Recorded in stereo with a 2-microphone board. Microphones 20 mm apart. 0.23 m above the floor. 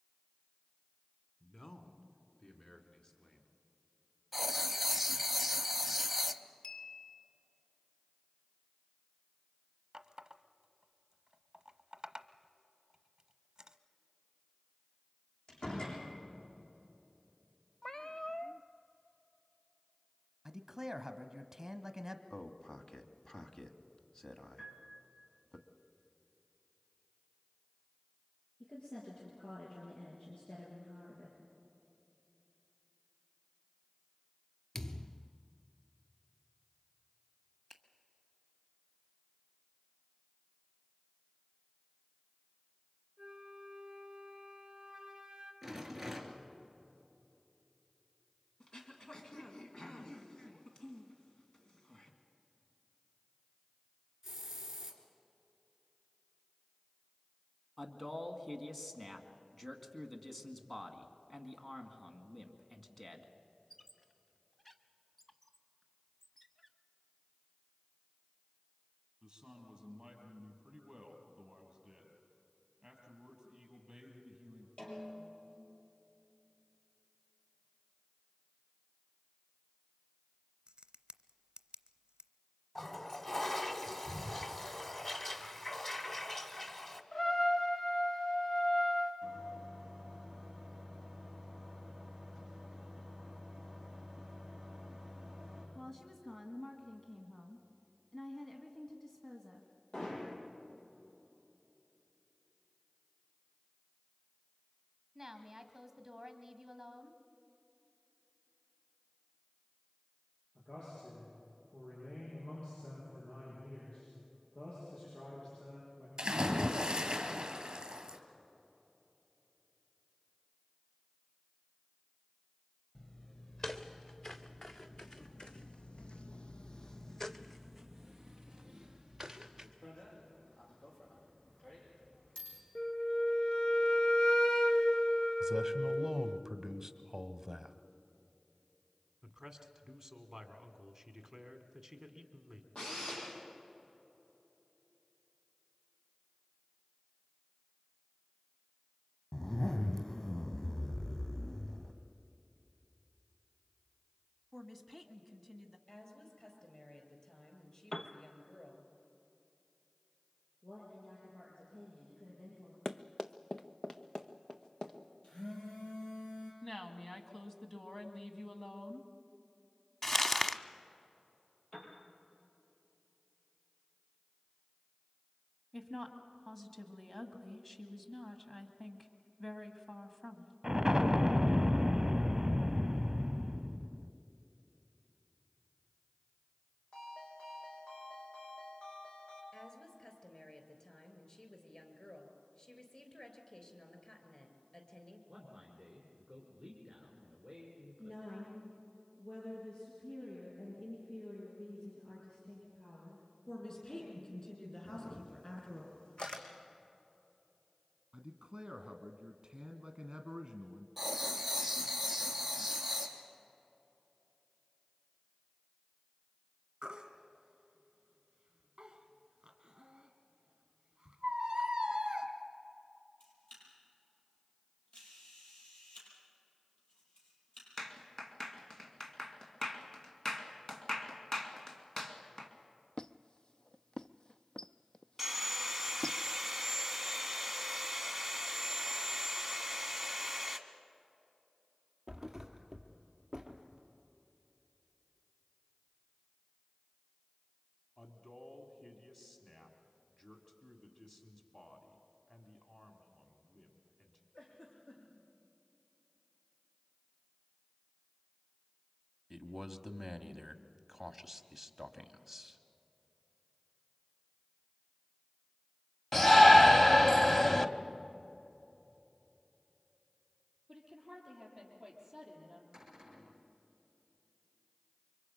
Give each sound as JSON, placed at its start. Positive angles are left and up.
{"t": 1.4, "sound": "a man speaking", "side_deg": 40, "distance_m": 2.0}
{"t": 4.3, "sound": "writing", "side_deg": -5, "distance_m": 0.8}
{"t": 6.6, "sound": "a clink", "side_deg": 50, "distance_m": 1.1}
{"t": 9.9, "sound": "a running tap", "side_deg": -45, "distance_m": 0.9}
{"t": 15.5, "sound": "a door slam", "side_deg": 70, "distance_m": 7.5}
{"t": 17.8, "sound": "a cat meowing", "side_deg": 40, "distance_m": 0.7}
{"t": 20.4, "sound": "a man speaking", "side_deg": -30, "distance_m": 1.2}
{"t": 22.3, "sound": "a man speaking", "side_deg": 40, "distance_m": 1.5}
{"t": 24.6, "sound": "a piano", "side_deg": 5, "distance_m": 4.5}
{"t": 28.6, "sound": "a woman speaking", "side_deg": 60, "distance_m": 4.0}
{"t": 34.8, "sound": "a thud", "side_deg": 35, "distance_m": 0.9}
{"t": 37.7, "sound": "a finger snap", "side_deg": 30, "distance_m": 1.5}
{"t": 43.2, "sound": "a flute", "side_deg": -35, "distance_m": 3.0}
{"t": 45.6, "sound": "a rattle", "side_deg": -5, "distance_m": 2.5}
{"t": 48.6, "sound": "throat clearing", "side_deg": 45, "distance_m": 2.0}
{"t": 54.2, "sound": "a hiss", "side_deg": -15, "distance_m": 3.0}
{"t": 57.8, "sound": "a man speaking", "side_deg": 5, "distance_m": 2.0}
{"t": 63.7, "sound": "a squeak", "side_deg": 15, "distance_m": 1.0}
{"t": 69.2, "sound": "a man speaking", "side_deg": -35, "distance_m": 5.5}
{"t": 74.8, "sound": "a snare drum", "side_deg": 70, "distance_m": 6.5}
{"t": 80.7, "sound": "a crack", "side_deg": -60, "distance_m": 0.7}
{"t": 82.8, "sound": "a toilet flushing", "side_deg": 20, "distance_m": 1.4}
{"t": 87.1, "sound": "a trumpet", "side_deg": 70, "distance_m": 4.0}
{"t": 89.2, "sound": "a microwave", "side_deg": 10, "distance_m": 8.5}
{"t": 95.8, "sound": "a woman speaking", "side_deg": 15, "distance_m": 1.6}
{"t": 99.9, "sound": "hammering", "side_deg": 65, "distance_m": 7.5}
{"t": 105.2, "sound": "a woman speaking", "side_deg": -30, "distance_m": 1.6}
{"t": 110.5, "sound": "a man speaking", "side_deg": 60, "distance_m": 8.0}
{"t": 116.2, "sound": "a splash", "side_deg": -45, "distance_m": 2.5}
{"t": 123.0, "sound": "footsteps", "side_deg": 40, "distance_m": 3.0}
{"t": 129.8, "sound": "a bicycle bell", "side_deg": 85, "distance_m": 7.5}
{"t": 132.8, "sound": "a flute", "side_deg": 55, "distance_m": 1.3}
{"t": 135.4, "sound": "a man speaking", "side_deg": -30, "distance_m": 1.0}
{"t": 139.2, "sound": "a man speaking", "side_deg": -25, "distance_m": 1.9}
{"t": 142.8, "sound": "a drill", "side_deg": 60, "distance_m": 9.5}
{"t": 149.3, "sound": "a zipper", "side_deg": 35, "distance_m": 3.0}
{"t": 154.5, "sound": "a woman speaking", "side_deg": 5, "distance_m": 1.6}
{"t": 155.9, "sound": "a woman speaking", "side_deg": 50, "distance_m": 4.5}
{"t": 157.9, "sound": "a piano", "side_deg": 25, "distance_m": 1.2}
{"t": 160.6, "sound": "a woman speaking", "side_deg": 70, "distance_m": 6.0}
{"t": 162.8, "sound": "running footsteps", "side_deg": 30, "distance_m": 0.8}
{"t": 165.2, "sound": "a phone buzzing", "side_deg": 75, "distance_m": 5.5}
{"t": 166.6, "sound": "a woman speaking", "side_deg": 20, "distance_m": 2.0}
{"t": 170.0, "sound": "crumpling", "side_deg": 20, "distance_m": 0.8}
{"t": 171.7, "sound": "a piano", "side_deg": 25, "distance_m": 6.5}
{"t": 175.7, "sound": "a woman speaking", "side_deg": 10, "distance_m": 1.6}
{"t": 180.6, "sound": "an explosion", "side_deg": -35, "distance_m": 1.1}
{"t": 186.9, "sound": "a ringtone", "side_deg": 65, "distance_m": 8.0}
{"t": 189.5, "sound": "a woman speaking", "side_deg": 45, "distance_m": 3.5}
{"t": 195.3, "sound": "a man speaking", "side_deg": -25, "distance_m": 3.5}
{"t": 198.0, "sound": "a woman speaking", "side_deg": 55, "distance_m": 6.0}
{"t": 203.5, "sound": "a woman speaking", "side_deg": 40, "distance_m": 6.5}
{"t": 204.8, "sound": "a camera shutter", "side_deg": 60, "distance_m": 3.0}
{"t": 208.1, "sound": "a man speaking", "side_deg": -50, "distance_m": 1.5}
{"t": 211.0, "sound": "writing", "side_deg": -10, "distance_m": 2.5}
{"t": 216.8, "sound": "a baby crying", "side_deg": -50, "distance_m": 2.0}
{"t": 223.2, "sound": "a camera shutter", "side_deg": 75, "distance_m": 8.0}
{"t": 227.8, "sound": "a clap", "side_deg": 25, "distance_m": 2.0}
{"t": 233.0, "sound": "a squeak", "side_deg": 55, "distance_m": 0.5}
{"t": 235.2, "sound": "sawing", "side_deg": -10, "distance_m": 1.3}
{"t": 242.1, "sound": "a thud", "side_deg": -20, "distance_m": 2.0}
{"t": 248.0, "sound": "a man speaking", "side_deg": 35, "distance_m": 1.9}
{"t": 254.3, "sound": "a giggle", "side_deg": 75, "distance_m": 5.5}
{"t": 259.3, "sound": "a man speaking", "side_deg": -15, "distance_m": 1.1}
{"t": 266.1, "sound": "a shout", "side_deg": 20, "distance_m": 1.1}
{"t": 270.7, "sound": "a woman speaking", "side_deg": -10, "distance_m": 5.5}
{"t": 272.7, "sound": "a cupboard door", "side_deg": -30, "distance_m": 5.5}